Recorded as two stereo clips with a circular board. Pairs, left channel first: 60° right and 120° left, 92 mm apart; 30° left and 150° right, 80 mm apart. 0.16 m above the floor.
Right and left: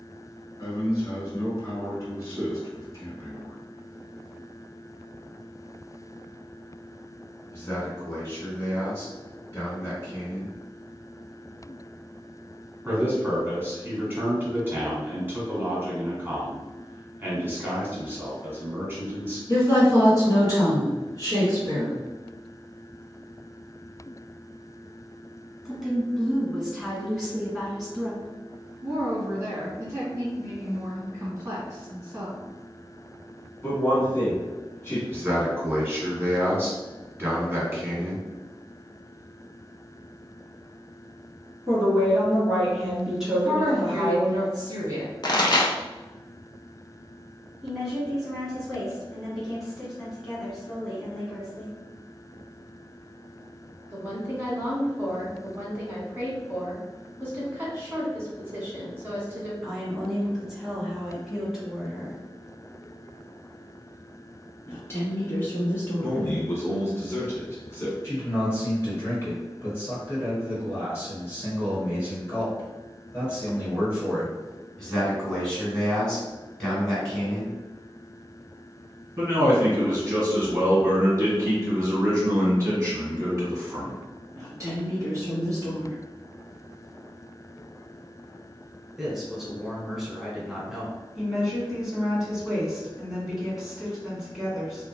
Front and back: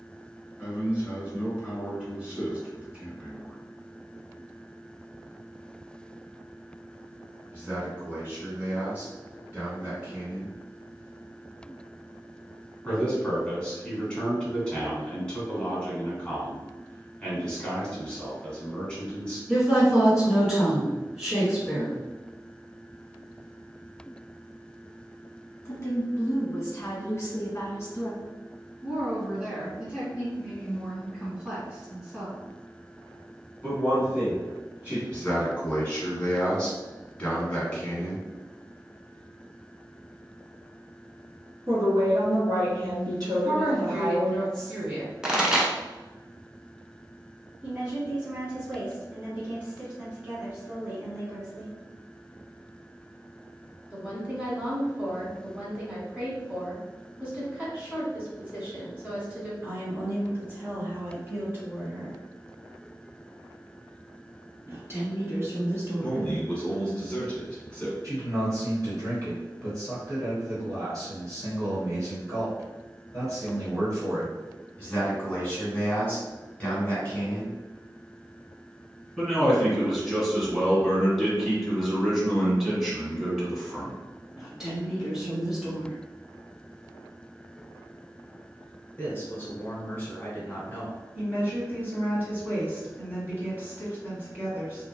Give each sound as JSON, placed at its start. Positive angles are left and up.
{"t": 0.6, "sound": "a man speaking", "azimuth_deg": -85, "distance_m": 1.5}
{"t": 7.5, "sound": "a man speaking", "azimuth_deg": -100, "distance_m": 1.9}
{"t": 12.8, "sound": "a man speaking", "azimuth_deg": 90, "distance_m": 1.3}
{"t": 19.5, "sound": "a woman speaking", "azimuth_deg": -80, "distance_m": 2.0}
{"t": 25.6, "sound": "a woman speaking", "azimuth_deg": 40, "distance_m": 1.6}
{"t": 28.8, "sound": "a woman speaking", "azimuth_deg": 150, "distance_m": 1.8}
{"t": 33.6, "sound": "a man speaking", "azimuth_deg": -95, "distance_m": 1.6}
{"t": 35.1, "sound": "a man speaking", "azimuth_deg": 85, "distance_m": 1.3}
{"t": 41.7, "sound": "a woman speaking", "azimuth_deg": -155, "distance_m": 1.9}
{"t": 43.3, "sound": "a woman speaking", "azimuth_deg": 135, "distance_m": 1.4}
{"t": 45.2, "sound": "a pop", "azimuth_deg": -70, "distance_m": 0.7}
{"t": 47.6, "sound": "a woman speaking", "azimuth_deg": -160, "distance_m": 1.3}
{"t": 53.9, "sound": "a woman speaking", "azimuth_deg": 155, "distance_m": 1.2}
{"t": 59.6, "sound": "a woman speaking", "azimuth_deg": -160, "distance_m": 1.5}
{"t": 64.7, "sound": "a woman speaking", "azimuth_deg": -110, "distance_m": 1.3}
{"t": 66.0, "sound": "a man speaking", "azimuth_deg": -35, "distance_m": 1.3}
{"t": 68.0, "sound": "a man speaking", "azimuth_deg": -120, "distance_m": 1.7}
{"t": 74.8, "sound": "a man speaking", "azimuth_deg": 5, "distance_m": 1.6}
{"t": 79.2, "sound": "a man speaking", "azimuth_deg": 130, "distance_m": 1.5}
{"t": 84.3, "sound": "a woman speaking", "azimuth_deg": 135, "distance_m": 1.7}
{"t": 89.0, "sound": "a man speaking", "azimuth_deg": 40, "distance_m": 1.1}
{"t": 91.2, "sound": "a woman speaking", "azimuth_deg": -165, "distance_m": 1.5}